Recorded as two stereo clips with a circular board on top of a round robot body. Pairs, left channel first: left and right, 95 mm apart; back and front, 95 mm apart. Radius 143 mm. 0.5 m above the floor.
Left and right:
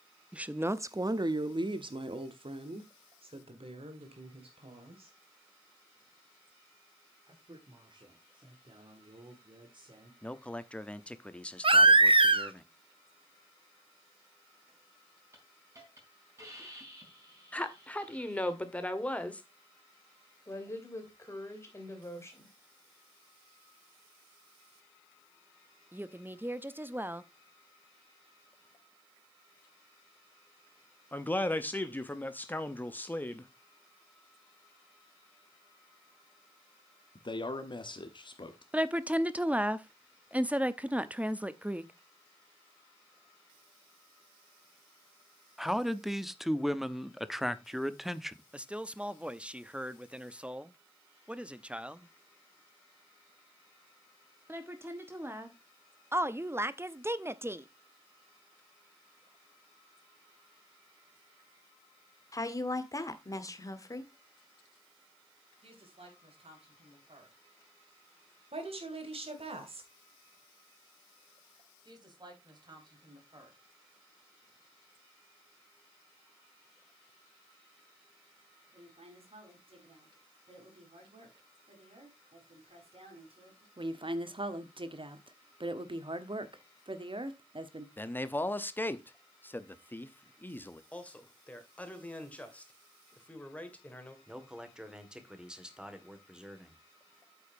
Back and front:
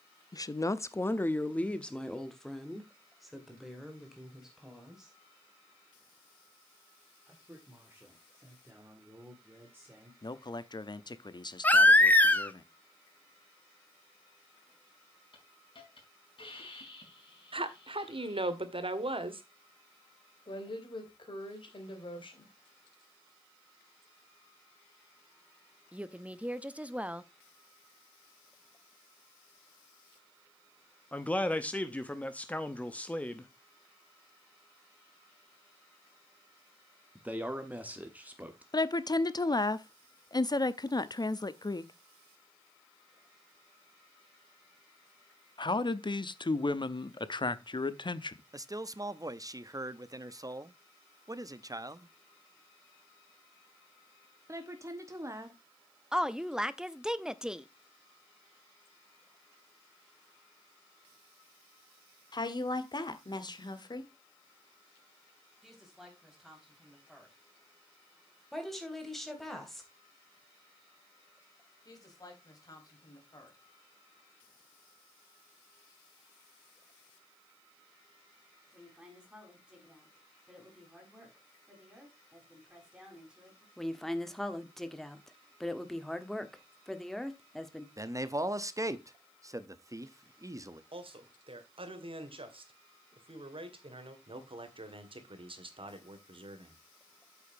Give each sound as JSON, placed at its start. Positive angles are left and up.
{"t": 0.3, "sound": "a woman speaking", "azimuth_deg": -165, "distance_m": 0.8}
{"t": 7.3, "sound": "a man speaking", "azimuth_deg": -65, "distance_m": 2.0}
{"t": 10.2, "sound": "a man speaking", "azimuth_deg": 165, "distance_m": 1.0}
{"t": 11.6, "sound": "a baby crying", "azimuth_deg": -110, "distance_m": 1.1}
{"t": 15.3, "sound": "a hiss", "azimuth_deg": -150, "distance_m": 4.5}
{"t": 17.5, "sound": "a woman speaking", "azimuth_deg": 15, "distance_m": 1.7}
{"t": 20.5, "sound": "a woman speaking", "azimuth_deg": 150, "distance_m": 3.5}
{"t": 25.9, "sound": "a woman speaking", "azimuth_deg": -55, "distance_m": 0.9}
{"t": 31.1, "sound": "a man speaking", "azimuth_deg": 130, "distance_m": 1.1}
{"t": 37.1, "sound": "a man speaking", "azimuth_deg": 70, "distance_m": 1.3}
{"t": 38.7, "sound": "a woman speaking", "azimuth_deg": -160, "distance_m": 0.9}
{"t": 45.6, "sound": "a man speaking", "azimuth_deg": -175, "distance_m": 0.9}
{"t": 48.5, "sound": "a man speaking", "azimuth_deg": -20, "distance_m": 0.8}
{"t": 54.5, "sound": "a woman speaking", "azimuth_deg": -40, "distance_m": 1.5}
{"t": 56.1, "sound": "a woman speaking", "azimuth_deg": -75, "distance_m": 0.8}
{"t": 62.3, "sound": "a woman speaking", "azimuth_deg": 140, "distance_m": 1.5}
{"t": 65.6, "sound": "a woman speaking", "azimuth_deg": -85, "distance_m": 5.0}
{"t": 68.5, "sound": "a woman speaking", "azimuth_deg": -95, "distance_m": 3.0}
{"t": 71.8, "sound": "a woman speaking", "azimuth_deg": -130, "distance_m": 4.0}
{"t": 78.7, "sound": "a woman speaking", "azimuth_deg": -80, "distance_m": 5.5}
{"t": 83.8, "sound": "a woman speaking", "azimuth_deg": -95, "distance_m": 1.4}
{"t": 88.0, "sound": "a man speaking", "azimuth_deg": 30, "distance_m": 1.1}
{"t": 90.9, "sound": "a man speaking", "azimuth_deg": 15, "distance_m": 2.5}
{"t": 94.3, "sound": "a man speaking", "azimuth_deg": -10, "distance_m": 2.0}